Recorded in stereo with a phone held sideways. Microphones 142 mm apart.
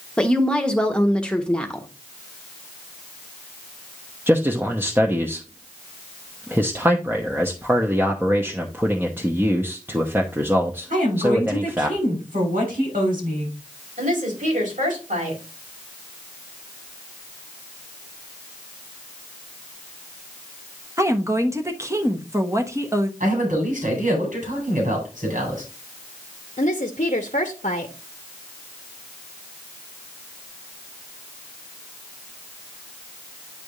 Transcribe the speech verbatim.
But you might as well own the truth now. Just as one studies his typewriter as part of the operation of putting it to use to affect results. I am so going to the fa- king for what he owes me. And this is Peter's first pipe. I am going to the king for what he owes. I haven't the least idea what you're talking about, said Alice. And this is Peter's first pipe.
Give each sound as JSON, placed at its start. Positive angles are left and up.
{"t": 0.2, "sound": "a woman speaking", "side_deg": 5, "distance_m": 1.2}
{"t": 4.3, "sound": "a man speaking", "side_deg": -15, "distance_m": 0.9}
{"t": 10.9, "sound": "a woman speaking", "side_deg": -80, "distance_m": 6.5}
{"t": 14.0, "sound": "a woman speaking", "side_deg": -65, "distance_m": 4.5}
{"t": 21.0, "sound": "a woman speaking", "side_deg": -20, "distance_m": 1.1}
{"t": 23.2, "sound": "a man speaking", "side_deg": -75, "distance_m": 3.5}
{"t": 26.6, "sound": "a woman speaking", "side_deg": 55, "distance_m": 0.8}